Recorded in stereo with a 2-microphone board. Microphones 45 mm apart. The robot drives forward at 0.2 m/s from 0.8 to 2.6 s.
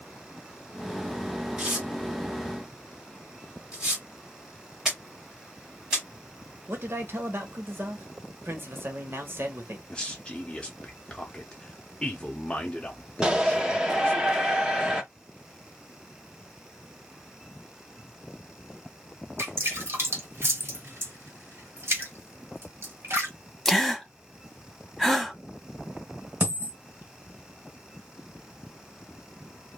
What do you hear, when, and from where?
1.6 s tearing paper: 20° right (ahead or behind), 1.5 m; by 6.1 s 15° right (ahead or behind), 1.6 m
6.7 s a man speaking: 55° right (ahead or behind), 1.0 m
9.9 s a man speaking: 20° left (ahead or behind), 0.6 m
13.2 s a shout: 15° right (ahead or behind), 0.9 m
19.4 s dripping: 65° right (ahead or behind), 1.3 m
23.6 s a gasp: 5° left (ahead or behind), 0.5 m
26.4 s a dropped coin: 40° right (ahead or behind), 1.5 m